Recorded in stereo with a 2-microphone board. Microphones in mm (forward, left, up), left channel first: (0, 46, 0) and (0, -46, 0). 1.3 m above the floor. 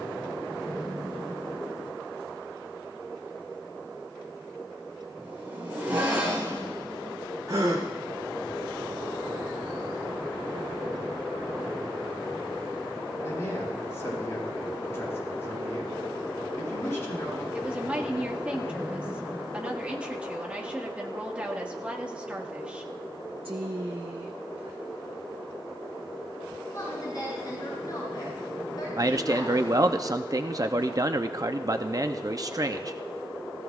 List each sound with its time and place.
5.2 s a zipper: 20° right (ahead or behind), 3.5 m
7.5 s a gasp: 45° right (ahead or behind), 3 m
13.2 s a man speaking: 30° left (ahead or behind), 8 m
17.5 s a woman speaking: 15° right (ahead or behind), 1.7 m
23.4 s a woman speaking: 80° right, 0.7 m
26.7 s a woman speaking: 45° left (ahead or behind), 8.5 m
29.0 s a man speaking: 40° right (ahead or behind), 0.5 m